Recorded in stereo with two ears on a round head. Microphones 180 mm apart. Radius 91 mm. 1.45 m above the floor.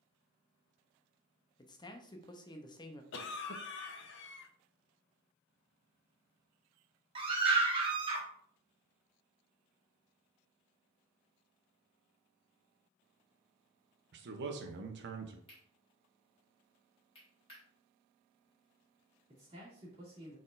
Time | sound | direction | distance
1.6 | a man speaking | 20° left (ahead or behind) | 0.6 m
3.1 | a cough | 60° left (ahead or behind) | 0.6 m
7.2 | a scream | 25° right (ahead or behind) | 1.1 m
14.1 | a man speaking | 60° right (ahead or behind) | 0.7 m
15.5 | cutlery clinking | 25° left (ahead or behind) | 1.9 m
19.3 | a man speaking | 30° right (ahead or behind) | 2.5 m